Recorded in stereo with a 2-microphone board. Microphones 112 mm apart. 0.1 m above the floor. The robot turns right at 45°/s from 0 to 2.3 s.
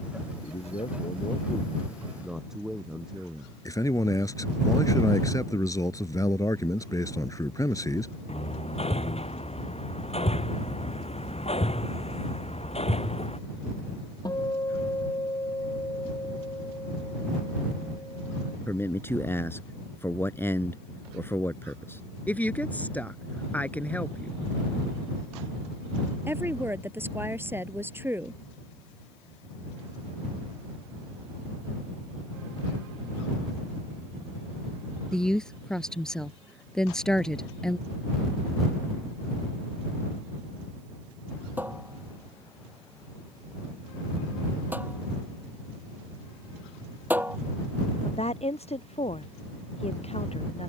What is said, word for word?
It is therefore more prudent not to wait until... If anyone asks, why should I accept the results of valid arguments based on true premises, permit me to ask, for what end or for what purpose? If you get stuck, I can help you. Every word that the squire said was true. The youth crossed himself, then started and... At that instant forth, he encountered nothing.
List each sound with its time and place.
0.4 s a man speaking: 100° left; by 3.6 s 175° right
3.6 s a man speaking: 30° left (ahead or behind)
8.3 s hammering: 65° left (ahead or behind)
14.2 s a guitar: 35° left (ahead or behind)
18.7 s a man speaking: 20° left (ahead or behind)
22.3 s a woman speaking: 15° left (ahead or behind)
26.3 s a woman speaking: 20° right (ahead or behind)
35.1 s a woman speaking: 5° left (ahead or behind)
41.6 s a cupboard door: 15° right (ahead or behind)
48.0 s a woman speaking: 65° left (ahead or behind)